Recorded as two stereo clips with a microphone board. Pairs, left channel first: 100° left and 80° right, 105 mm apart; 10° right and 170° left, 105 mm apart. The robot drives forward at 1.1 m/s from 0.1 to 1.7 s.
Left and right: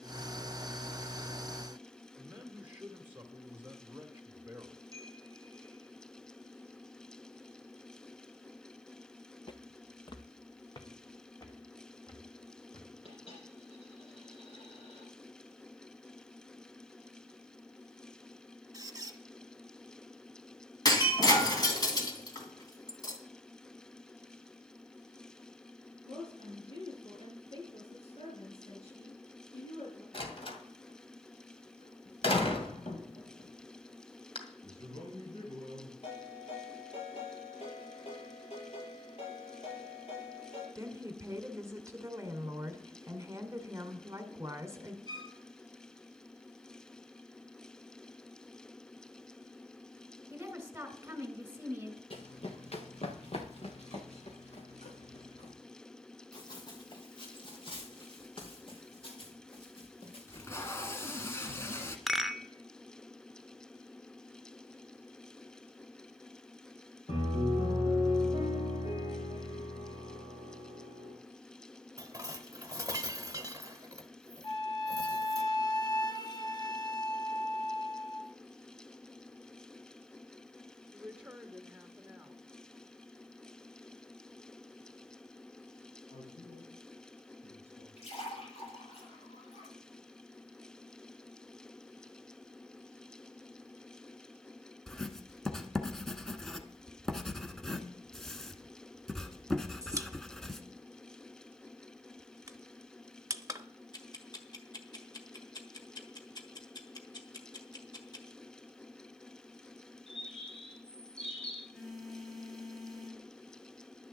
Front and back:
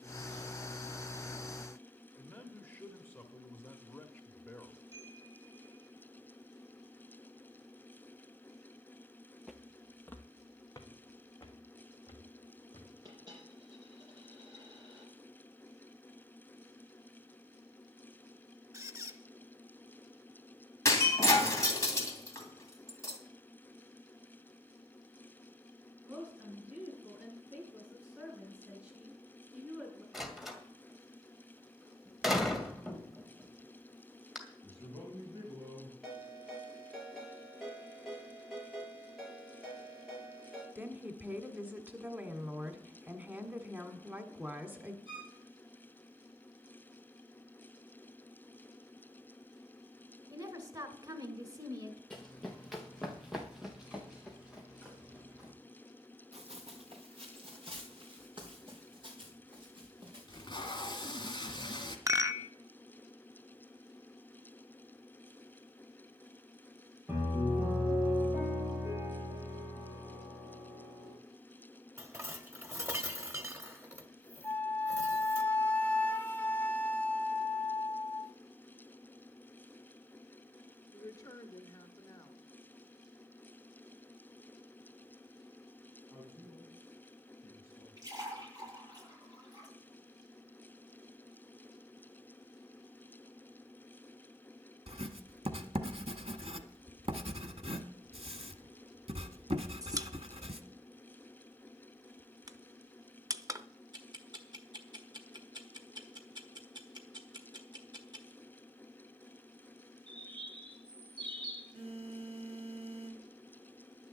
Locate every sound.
2.2 s a man speaking: 50° right, 1.2 m
4.9 s a chime: 110° left, 7 m
9.5 s footsteps: 85° left, 0.6 m; by 12.9 s 45° left, 3 m
13.1 s a dropped coin: 120° left, 6 m
18.7 s a squeak: 135° right, 1.4 m
20.9 s breaking glass: 50° left, 2.5 m
26.0 s a woman speaking: 95° left, 6 m
30.1 s a door slam: 85° left, 2 m
34.6 s a man speaking: 110° left, 4 m
36.0 s a ringtone: 80° left, 6.5 m
40.8 s a woman speaking: 125° right, 1.5 m
45.1 s a violin: 140° left, 2 m
50.3 s a woman speaking: 145° right, 2 m
52.1 s running footsteps: 75° left, 2.5 m; by 55.5 s 90° left, 4 m
56.3 s running footsteps: 150° left, 2.5 m; by 61.0 s 125° left, 6.5 m
60.3 s tape being pulled: 35° left, 1.6 m
62.1 s a rattle: 170° right, 0.5 m
67.1 s a piano: 105° left, 5.5 m
72.0 s dishes clattering: 125° right, 1.0 m
74.4 s a flute: 60° left, 0.8 m
80.9 s a woman speaking: 10° right, 1.2 m
86.1 s a man speaking: 100° left, 9 m
88.0 s a splash: 110° left, 9.5 m
94.9 s writing: 175° right, 1.0 m
99.8 s a pop: 130° right, 0.6 m
103.9 s ticking: 135° left, 1.6 m
110.1 s a bird: 125° left, 5 m
111.7 s a phone buzzing: 170° right, 2.0 m